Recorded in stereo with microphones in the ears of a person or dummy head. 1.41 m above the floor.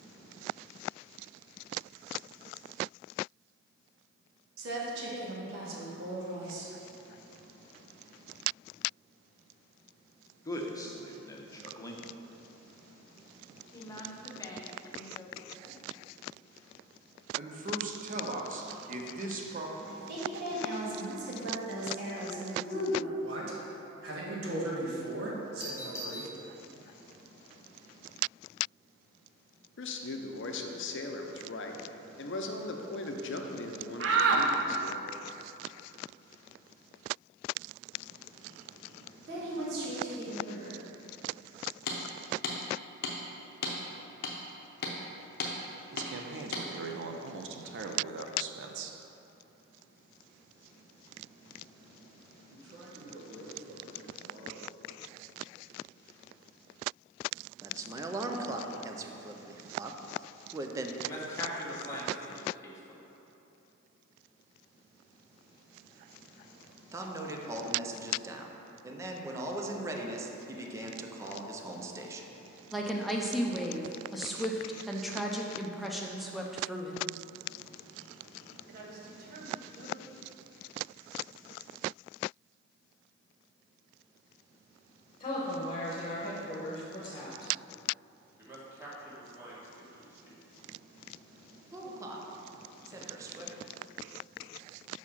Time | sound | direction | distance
4.6 | a woman speaking | 60° right (ahead or behind) | 1.5 m
10.4 | a man speaking | 20° left (ahead or behind) | 0.7 m
13.7 | a woman speaking | 20° left (ahead or behind) | 0.9 m
17.4 | a man speaking | 45° right (ahead or behind) | 0.7 m
19.9 | a woman speaking | 65° right (ahead or behind) | 1.8 m
23.2 | a man speaking | 85° right | 1.5 m
25.6 | a doorbell | 15° left (ahead or behind) | 1.0 m
29.8 | a man speaking | 65° left (ahead or behind) | 0.6 m
34.0 | a shout | 75° right (ahead or behind) | 0.8 m
39.3 | a woman speaking | 65° right (ahead or behind) | 1.2 m
41.9 | hammering | 60° left (ahead or behind) | 0.6 m
45.9 | a man speaking | 70° right (ahead or behind) | 0.7 m
52.5 | a man speaking | 70° right (ahead or behind) | 1.4 m
57.6 | a man speaking | 15° right (ahead or behind) | 0.5 m
61.0 | a man speaking | 20° left (ahead or behind) | 1.5 m
66.9 | a man speaking | 15° right (ahead or behind) | 0.6 m
72.7 | a woman speaking | centre (ahead or behind) | 0.6 m
78.7 | a woman speaking | 55° right (ahead or behind) | 1.5 m
85.2 | a woman speaking | 25° left (ahead or behind) | 1.1 m
88.4 | a man speaking | 10° right (ahead or behind) | 1.8 m
91.7 | a woman speaking | 15° right (ahead or behind) | 0.6 m